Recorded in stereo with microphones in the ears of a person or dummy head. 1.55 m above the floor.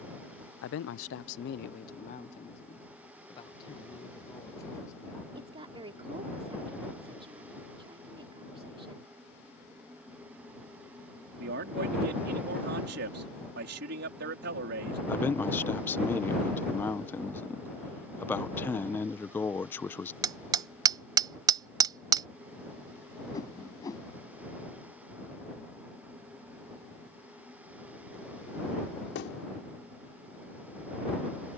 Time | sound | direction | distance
0.6 | a man speaking | 70° left (ahead or behind) | ?
5.3 | a woman speaking | 30° right (ahead or behind) | ?
11.4 | a man speaking | 65° right (ahead or behind) | ?
15.1 | a man speaking | 10° left (ahead or behind) | ?
20.2 | hammering | 20° right (ahead or behind) | ?
23.3 | a whoosh | 20° left (ahead or behind) | ?
29.1 | a thud | 65° left (ahead or behind) | ?